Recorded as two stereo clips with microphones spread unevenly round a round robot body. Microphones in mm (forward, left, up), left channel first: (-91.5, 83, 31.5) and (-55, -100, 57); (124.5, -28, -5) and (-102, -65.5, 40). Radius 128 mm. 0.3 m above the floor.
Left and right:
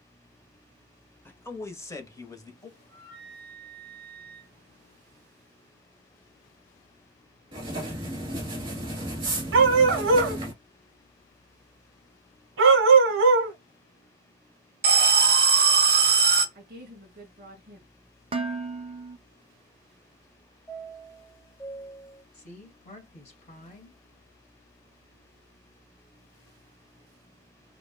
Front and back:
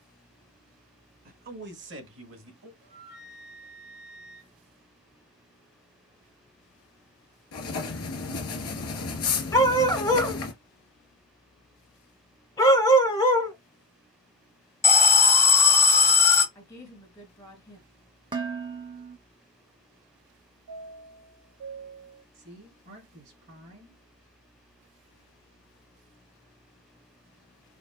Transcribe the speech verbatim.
I always said he was the... Oh. I gave him a good broad hint. See, Mark is crying.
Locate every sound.
1.2 s a man speaking: 155° left, 1.0 m; by 2.7 s 165° left, 1.6 m
2.8 s a flute: 50° right, 1.2 m
7.5 s writing: 10° right, 1.4 m
9.5 s a dog barking: 65° right, 1.0 m
14.8 s an alarm: 55° right, 1.0 m
16.6 s a woman speaking: 55° right, 1.9 m
18.3 s dishes clattering: 105° right, 0.6 m
20.7 s a chime: 170° left, 1.3 m
22.3 s a woman speaking: 145° left, 2.5 m